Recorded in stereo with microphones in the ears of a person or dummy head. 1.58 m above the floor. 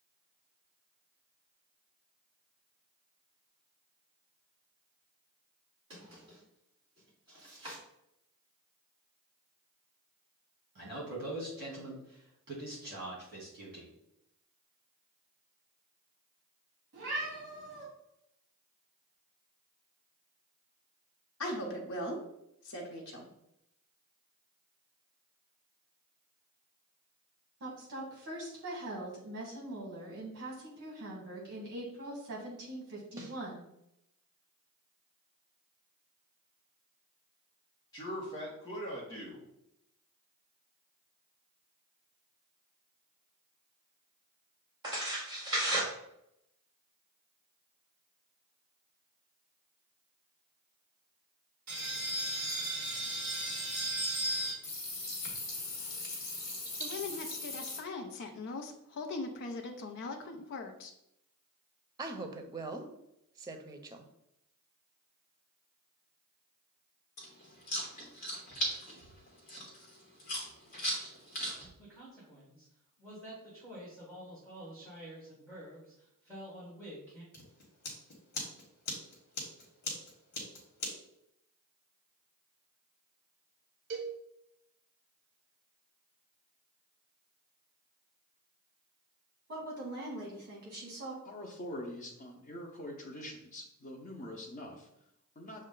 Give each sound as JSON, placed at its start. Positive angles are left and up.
{"t": 5.9, "sound": "a drawer", "side_deg": -35, "distance_m": 1.8}
{"t": 10.8, "sound": "a man speaking", "side_deg": -60, "distance_m": 2.5}
{"t": 16.9, "sound": "a cat meowing", "side_deg": -55, "distance_m": 1.9}
{"t": 21.4, "sound": "a woman speaking", "side_deg": 70, "distance_m": 0.9}
{"t": 27.6, "sound": "a woman speaking", "side_deg": -65, "distance_m": 1.6}
{"t": 33.2, "sound": "a snare drum", "side_deg": -20, "distance_m": 0.7}
{"t": 37.9, "sound": "a man speaking", "side_deg": 15, "distance_m": 0.8}
{"t": 44.8, "sound": "tearing paper", "side_deg": -30, "distance_m": 2.0}
{"t": 51.7, "sound": "a bell", "side_deg": -50, "distance_m": 2.0}
{"t": 54.6, "sound": "a running tap", "side_deg": 55, "distance_m": 1.3}
{"t": 56.8, "sound": "a woman speaking", "side_deg": 55, "distance_m": 0.5}
{"t": 62.0, "sound": "a woman speaking", "side_deg": -15, "distance_m": 0.5}
{"t": 67.2, "sound": "chewing", "side_deg": 35, "distance_m": 1.0}
{"t": 71.8, "sound": "a man speaking", "side_deg": -15, "distance_m": 1.5}
{"t": 77.3, "sound": "scissors", "side_deg": 55, "distance_m": 1.2}
{"t": 83.9, "sound": "a cowbell", "side_deg": -75, "distance_m": 1.0}
{"t": 89.5, "sound": "a woman speaking", "side_deg": -60, "distance_m": 2.0}
{"t": 91.2, "sound": "a man speaking", "side_deg": 50, "distance_m": 0.6}